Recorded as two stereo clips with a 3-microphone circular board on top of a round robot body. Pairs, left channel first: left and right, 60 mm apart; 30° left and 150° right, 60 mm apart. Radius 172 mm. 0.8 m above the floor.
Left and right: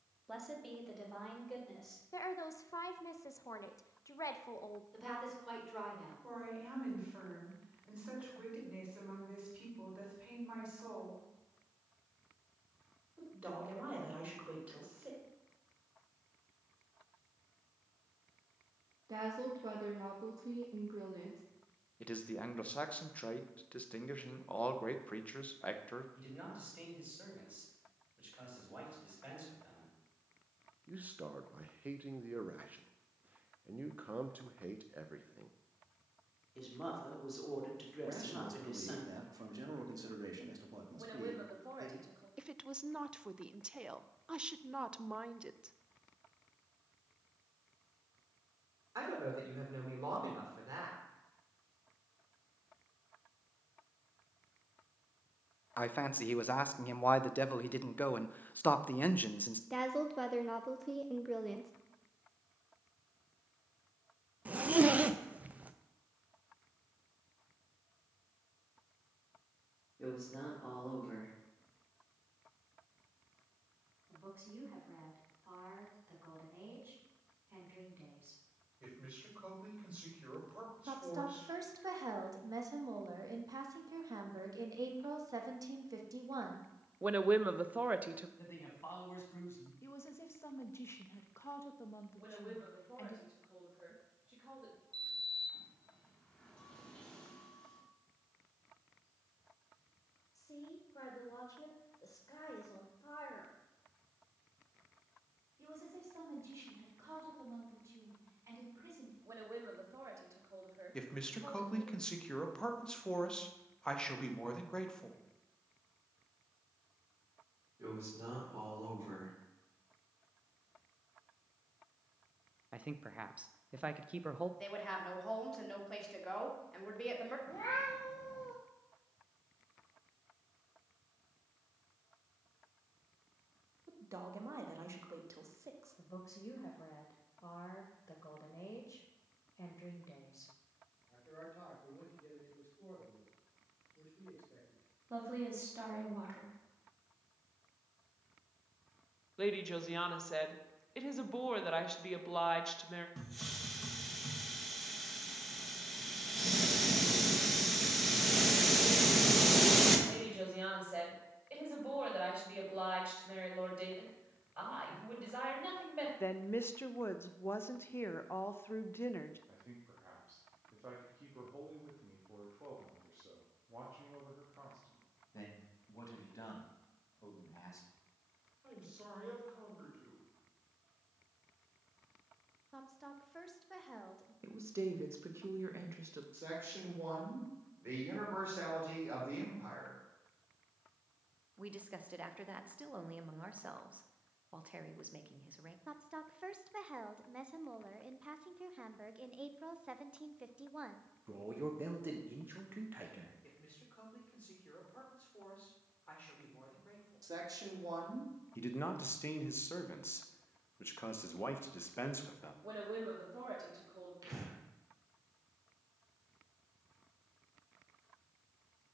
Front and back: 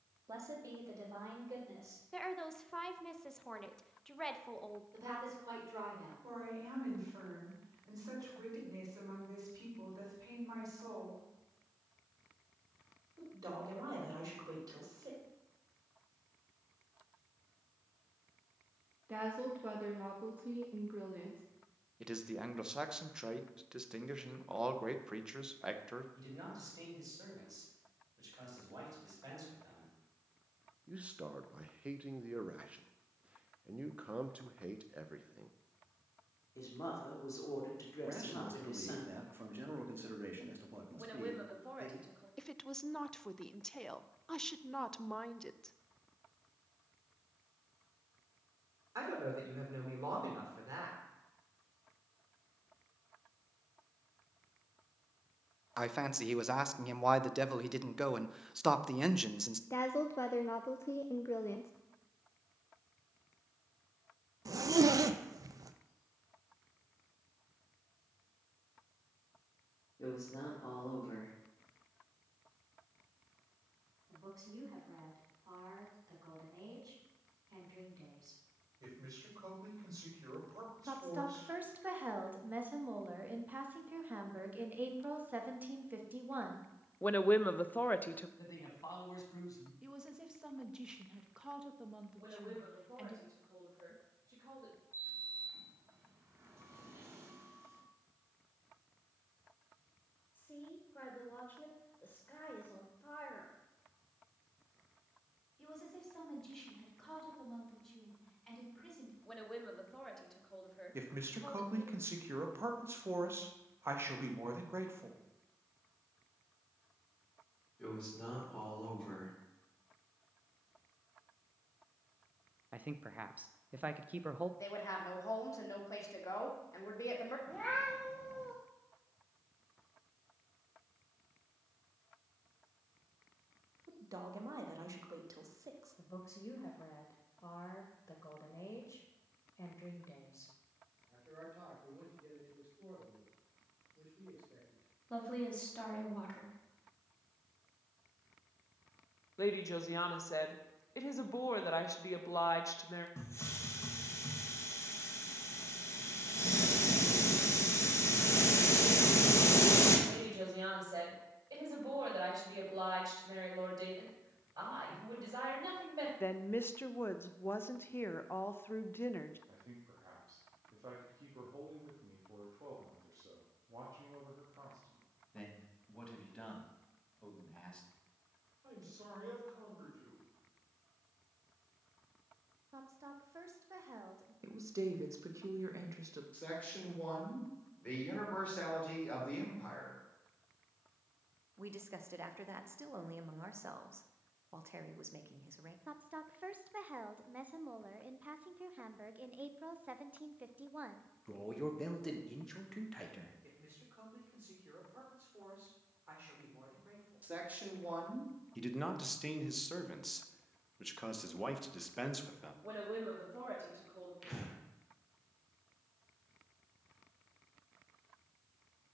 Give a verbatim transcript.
Blessed be the divine goodness. There are those five Missus Hornet, dreadful old. The path is quite dry now. For I am infirm, and such wickedness among this people doth pain my soul. What dog am I that I should wait till six? Dazzled by their novelty and brilliance. It is the Anglo-Saxon trait distinguishing all great preachers, actors. He did not disdain his servants, which caused his wife to dispense with them. You start by hating the irrational, and you come to hate everything. His mother was ordered to dress him up in his Sunday from general consideration as to what must when be. A whim of authority took... If it was not for the entail, I should not mind it. I don't know that you have known me long enough for that. I fancy he was asking him why the devil he didn't go and stop the engines and... Dazzled by their novelty and brilliance. It was not all over. The books you have read are The Golden Age and Dream Days. If Mister Copley can secure apartments for us... Klopstock first beheld Meta Moeller in passing through Hamburg in April seventeen fifty-one. When a whim of authority took... That they have followers, Bruce. It was as if some magician had caught up the month of When June. When a whim of authority it... took hold of her, she called it... See, cried the watchman, the sky is on fire. It was as if some magician had caught up the month of June and imprisoned... When a whim of authority took hold of her... If Mister Copley can secure apartments for us, I shall be more than grateful. It was not all over. I think perhaps, if I could keep her whole... They would have no homes and no place to go, and would be at the mer... What dog am I that I should wait till six? The books you have read are The Golden Age and Dream Days. After our talk, we went together to explore the world, which we expected. Lovely as starry water. Lady Josiana said, "It is a bore that I should be obliged to marry..." Lady Josiana said, "It is a bore that I should be obliged to marry Lord David. I, who would desire nothing better..." Then Mister Woods wasn't here all through dinner. I think perhaps, if I could keep her wholly with me for a twelvemonth or so, watching over her constantly. Then what have you done? Odin asked. I'm sorry I've conquered you. Klopstock first beheld... It was David's peculiar interest of... Section one, the universality of the empire. We discussed it after that, still only among ourselves, while Terry was making his array. Klopstock first beheld Meta Moeller in passing through Hamburg in April seventeen fifty-one. Draw your belt an inch or two tighter. If Mister Copley can secure apartments for us, I shall be more than grateful. Section one. He did not disdain his servants, which caused his wife to dispense with them. When a whim of authority took hold of him.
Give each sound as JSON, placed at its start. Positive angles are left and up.
{"t": 0.3, "sound": "a woman speaking", "azimuth_deg": -175, "distance_m": 1.6}
{"t": 2.1, "sound": "a woman speaking", "azimuth_deg": 110, "distance_m": 0.7}
{"t": 4.9, "sound": "a woman speaking", "azimuth_deg": 180, "distance_m": 3.0}
{"t": 6.2, "sound": "a woman speaking", "azimuth_deg": -165, "distance_m": 4.5}
{"t": 13.2, "sound": "a woman speaking", "azimuth_deg": -160, "distance_m": 4.0}
{"t": 19.1, "sound": "a woman speaking", "azimuth_deg": -85, "distance_m": 1.3}
{"t": 22.0, "sound": "a man speaking", "azimuth_deg": 140, "distance_m": 1.0}
{"t": 26.1, "sound": "a man speaking", "azimuth_deg": -155, "distance_m": 4.0}
{"t": 30.9, "sound": "a man speaking", "azimuth_deg": -110, "distance_m": 0.7}
{"t": 36.5, "sound": "a woman speaking", "azimuth_deg": -5, "distance_m": 2.5}
{"t": 38.0, "sound": "a man speaking", "azimuth_deg": -95, "distance_m": 1.6}
{"t": 41.0, "sound": "a woman speaking", "azimuth_deg": -80, "distance_m": 1.8}
{"t": 42.4, "sound": "a woman speaking", "azimuth_deg": -40, "distance_m": 0.6}
{"t": 49.0, "sound": "a man speaking", "azimuth_deg": -120, "distance_m": 2.5}
{"t": 55.8, "sound": "a man speaking", "azimuth_deg": 135, "distance_m": 0.6}
{"t": 59.7, "sound": "a woman speaking", "azimuth_deg": 0, "distance_m": 0.6}
{"t": 64.5, "sound": "a zipper", "azimuth_deg": -155, "distance_m": 0.5}
{"t": 70.0, "sound": "a man speaking", "azimuth_deg": 10, "distance_m": 1.8}
{"t": 74.1, "sound": "a woman speaking", "azimuth_deg": -145, "distance_m": 3.5}
{"t": 78.8, "sound": "a man speaking", "azimuth_deg": -160, "distance_m": 4.5}
{"t": 80.9, "sound": "a woman speaking", "azimuth_deg": -90, "distance_m": 1.4}
{"t": 87.0, "sound": "a woman speaking", "azimuth_deg": -30, "distance_m": 0.5}
{"t": 88.4, "sound": "a man speaking", "azimuth_deg": 40, "distance_m": 1.6}
{"t": 89.8, "sound": "a woman speaking", "azimuth_deg": 135, "distance_m": 1.0}
{"t": 92.2, "sound": "a woman speaking", "azimuth_deg": -165, "distance_m": 2.0}
{"t": 94.9, "sound": "a sliding door", "azimuth_deg": 165, "distance_m": 1.6}
{"t": 100.3, "sound": "a woman speaking", "azimuth_deg": 90, "distance_m": 1.3}
{"t": 105.6, "sound": "a woman speaking", "azimuth_deg": -50, "distance_m": 4.0}
{"t": 109.2, "sound": "a woman speaking", "azimuth_deg": -50, "distance_m": 1.7}
{"t": 110.9, "sound": "a man speaking", "azimuth_deg": 165, "distance_m": 1.2}
{"t": 117.8, "sound": "a man speaking", "azimuth_deg": -40, "distance_m": 3.5}
{"t": 122.7, "sound": "a man speaking", "azimuth_deg": -130, "distance_m": 0.6}
{"t": 124.6, "sound": "a woman speaking", "azimuth_deg": 5, "distance_m": 1.8}
{"t": 127.5, "sound": "a cat meowing", "azimuth_deg": 115, "distance_m": 0.6}
{"t": 133.9, "sound": "a woman speaking", "azimuth_deg": -125, "distance_m": 1.4}
{"t": 136.0, "sound": "a woman speaking", "azimuth_deg": 55, "distance_m": 1.4}
{"t": 141.1, "sound": "a man speaking", "azimuth_deg": 150, "distance_m": 4.0}
{"t": 145.1, "sound": "a woman speaking", "azimuth_deg": -40, "distance_m": 2.5}
{"t": 149.4, "sound": "a woman speaking", "azimuth_deg": 10, "distance_m": 1.0}
{"t": 153.2, "sound": "a hiss", "azimuth_deg": 0, "distance_m": 1.4}
{"t": 160.1, "sound": "a woman speaking", "azimuth_deg": -160, "distance_m": 4.5}
{"t": 166.2, "sound": "a woman speaking", "azimuth_deg": 60, "distance_m": 0.7}
{"t": 169.5, "sound": "a man speaking", "azimuth_deg": -145, "distance_m": 1.7}
{"t": 175.3, "sound": "a man speaking", "azimuth_deg": 105, "distance_m": 1.6}
{"t": 178.6, "sound": "a man speaking", "azimuth_deg": -165, "distance_m": 4.5}
{"t": 182.7, "sound": "a woman speaking", "azimuth_deg": 175, "distance_m": 1.2}
{"t": 184.4, "sound": "a woman speaking", "azimuth_deg": -130, "distance_m": 1.0}
{"t": 186.3, "sound": "a man speaking", "azimuth_deg": -35, "distance_m": 3.0}
{"t": 191.6, "sound": "a woman speaking", "azimuth_deg": -145, "distance_m": 1.0}
{"t": 195.9, "sound": "a woman speaking", "azimuth_deg": -135, "distance_m": 0.8}
{"t": 201.3, "sound": "a man speaking", "azimuth_deg": -50, "distance_m": 1.3}
{"t": 203.4, "sound": "a man speaking", "azimuth_deg": 160, "distance_m": 3.0}
{"t": 207.2, "sound": "a man speaking", "azimuth_deg": -85, "distance_m": 1.7}
{"t": 208.6, "sound": "a man speaking", "azimuth_deg": 120, "distance_m": 1.1}
{"t": 212.6, "sound": "a woman speaking", "azimuth_deg": -95, "distance_m": 2.0}
{"t": 214.2, "sound": "breathing", "azimuth_deg": -65, "distance_m": 1.8}